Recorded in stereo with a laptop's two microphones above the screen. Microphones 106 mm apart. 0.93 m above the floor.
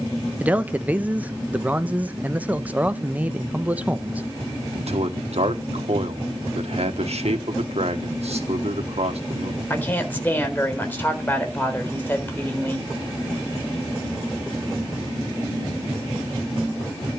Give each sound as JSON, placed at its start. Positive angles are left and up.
{"t": 0.4, "sound": "a man speaking", "side_deg": -15, "distance_m": 0.8}
{"t": 4.8, "sound": "a man speaking", "side_deg": -75, "distance_m": 1.9}
{"t": 9.7, "sound": "a woman speaking", "side_deg": 20, "distance_m": 4.0}